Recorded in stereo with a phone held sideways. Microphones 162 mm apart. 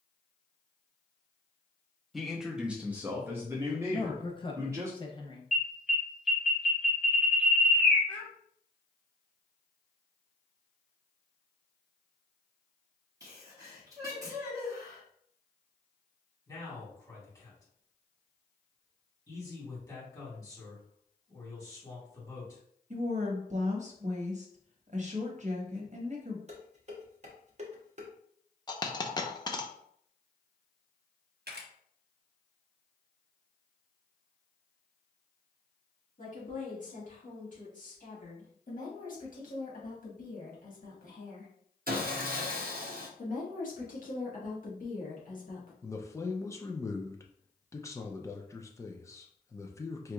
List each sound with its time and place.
2.1 s a man speaking: centre (ahead or behind), 0.8 m; by 4.9 s 15° right (ahead or behind), 1.4 m
3.9 s a woman speaking: 30° left (ahead or behind), 0.9 m
5.5 s an alarm: centre (ahead or behind), 1.4 m
8.1 s a child speaking: 10° left (ahead or behind), 1.3 m
13.2 s a sneeze: 20° right (ahead or behind), 1.3 m
16.5 s a man speaking: 25° left (ahead or behind), 2.5 m
22.9 s a woman speaking: 45° right (ahead or behind), 1.0 m
26.5 s dishes clattering: 45° right (ahead or behind), 1.0 m
28.7 s a dropped coin: 25° left (ahead or behind), 0.6 m
31.5 s a camera shutter: 80° right, 0.9 m
36.2 s a woman speaking: 50° left (ahead or behind), 2.5 m
38.7 s a woman speaking: 60° left (ahead or behind), 1.4 m
41.9 s sawing: 65° right (ahead or behind), 0.7 m
43.2 s a woman speaking: 60° left (ahead or behind), 1.4 m
45.8 s a man speaking: 20° left (ahead or behind), 0.6 m